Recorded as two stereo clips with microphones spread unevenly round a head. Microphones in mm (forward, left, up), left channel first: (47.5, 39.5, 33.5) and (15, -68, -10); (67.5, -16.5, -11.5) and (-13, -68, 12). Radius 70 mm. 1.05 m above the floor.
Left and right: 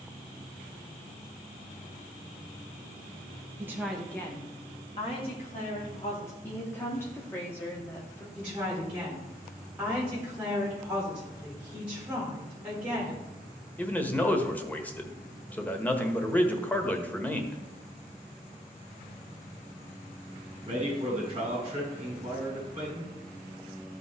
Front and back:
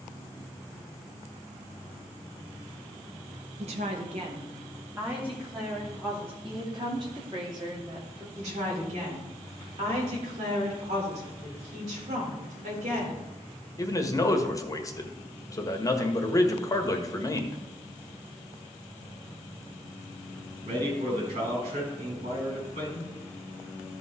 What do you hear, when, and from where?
3.6 s a woman speaking: 150° right, 1.0 m; by 6.3 s 120° left, 4 m
6.4 s a woman speaking: 150° left, 1.8 m
8.3 s a woman speaking: 175° left, 4 m
13.8 s a man speaking: 10° right, 1.4 m
20.6 s a man speaking: 170° right, 5 m